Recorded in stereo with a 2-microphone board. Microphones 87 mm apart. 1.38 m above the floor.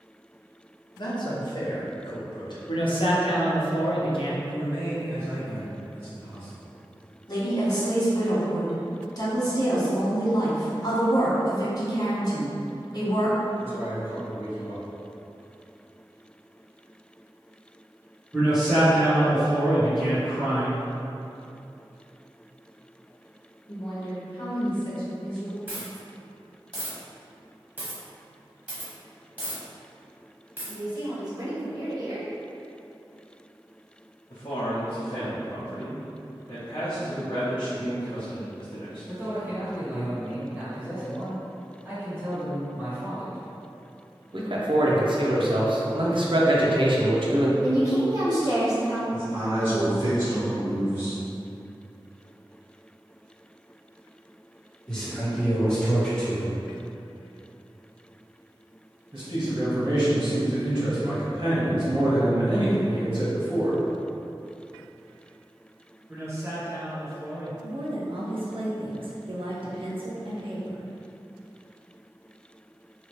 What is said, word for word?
That's unfair, Coke protested. Bruno sat down on the floor and began. Remain as I am. It's impossible. Lady Esley's widowhood, Douglas Dale's lonely life, are the work of Victor Carrington. A work. That's why I can't believe you all. Bruno sat down on the floor and began crying. He wondered how many such miserable. You see how he's running from ear to ear? The farm is a family property, and it passes with rather Shaheen cousin as the next. But though I can absolutely not possess one, I can tell them my father. We got forward and concealed ourselves, among the scrub vegetation which we would. When you came downstairs and found with eyes were fixed on the roofs. This idea was torture to him. This piece of information seemed to interest my companions more than anything he had said before. Bruno sat down on the floor. More than all his playthings, he liked a pencil and paper.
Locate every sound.
1.0 s a man speaking: 55° left (ahead or behind), 0.7 m
2.7 s a man speaking: 65° left (ahead or behind), 0.7 m
4.5 s a man speaking: 30° right (ahead or behind), 1.9 m
7.3 s a woman speaking: 45° left (ahead or behind), 0.9 m
13.6 s a man speaking: 75° right (ahead or behind), 1.3 m
18.3 s a man speaking: 10° right (ahead or behind), 0.9 m
23.7 s a woman speaking: 55° left (ahead or behind), 1.1 m
25.7 s a dropped coin: 20° right (ahead or behind), 0.9 m
30.7 s a woman speaking: 40° right (ahead or behind), 1.1 m
34.3 s a man speaking: 60° left (ahead or behind), 0.8 m
39.1 s a man speaking: 25° right (ahead or behind), 1.6 m
44.3 s a man speaking: 60° right (ahead or behind), 0.6 m
47.6 s a woman speaking: 40° right (ahead or behind), 1.3 m
49.1 s a man speaking: 60° right (ahead or behind), 0.9 m
54.9 s a man speaking: 10° left (ahead or behind), 1.4 m
59.1 s a man speaking: 60° right (ahead or behind), 1.1 m
66.1 s a man speaking: 30° right (ahead or behind), 0.9 m
67.6 s a woman speaking: 75° right (ahead or behind), 0.7 m